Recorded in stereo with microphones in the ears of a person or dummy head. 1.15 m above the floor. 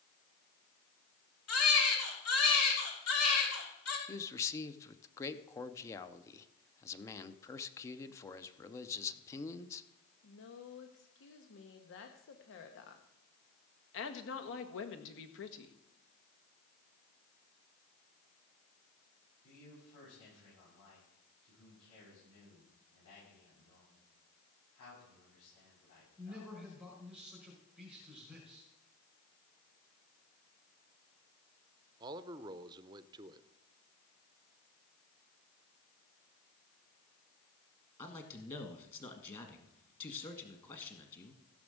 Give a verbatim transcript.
He was received with great cordiality as a man persecuted for his religious opinions No, excuse me, that's a paradox. and did not like women to be pretty. To you first entering on life, to whom care is new and agony unknown, how can you understand what I have Never known? had botanist such a feast as this. Oliver rose and went to it. I'd like to know if it's not jabbing, too searching a question at you.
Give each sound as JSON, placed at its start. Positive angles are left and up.
{"t": 1.5, "sound": "a baby crying", "side_deg": 85, "distance_m": 3.0}
{"t": 4.1, "sound": "a man speaking", "side_deg": 20, "distance_m": 0.7}
{"t": 10.2, "sound": "a woman speaking", "side_deg": 70, "distance_m": 1.2}
{"t": 13.9, "sound": "a woman speaking", "side_deg": 70, "distance_m": 1.7}
{"t": 19.4, "sound": "a man speaking", "side_deg": 75, "distance_m": 8.0}
{"t": 26.2, "sound": "a man speaking", "side_deg": -5, "distance_m": 5.0}
{"t": 32.0, "sound": "a man speaking", "side_deg": -20, "distance_m": 0.6}
{"t": 38.0, "sound": "a man speaking", "side_deg": 25, "distance_m": 1.6}